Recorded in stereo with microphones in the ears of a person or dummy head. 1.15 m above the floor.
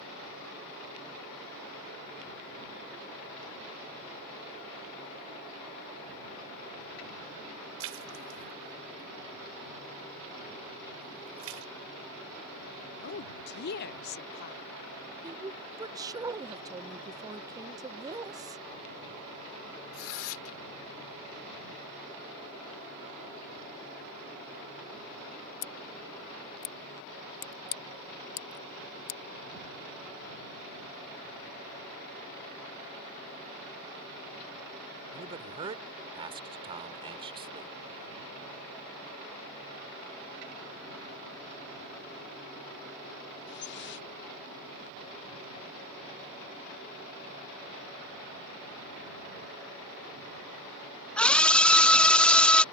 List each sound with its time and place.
7.8 s a splash: 70° right (ahead or behind)
13.0 s a woman speaking: 55° left (ahead or behind)
15.2 s a woman speaking: 20° right (ahead or behind)
19.9 s tearing paper: 80° left
25.6 s scissors: 50° left (ahead or behind)
35.1 s a man speaking: 25° right (ahead or behind)
43.5 s dripping: 60° left (ahead or behind)
51.2 s a scream: 5° left (ahead or behind)